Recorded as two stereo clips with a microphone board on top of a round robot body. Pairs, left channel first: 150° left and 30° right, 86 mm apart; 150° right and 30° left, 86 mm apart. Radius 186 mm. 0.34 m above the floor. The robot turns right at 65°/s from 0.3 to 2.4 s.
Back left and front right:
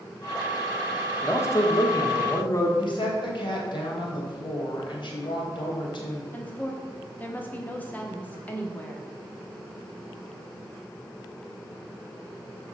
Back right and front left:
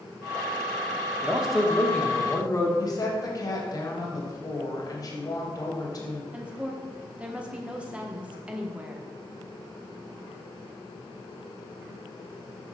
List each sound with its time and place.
1.2 s a man speaking: 95° left, 1.4 m; by 2.7 s 175° left, 1.4 m
2.8 s a woman speaking: 170° left, 3 m
6.3 s a woman speaking: 95° left, 1.5 m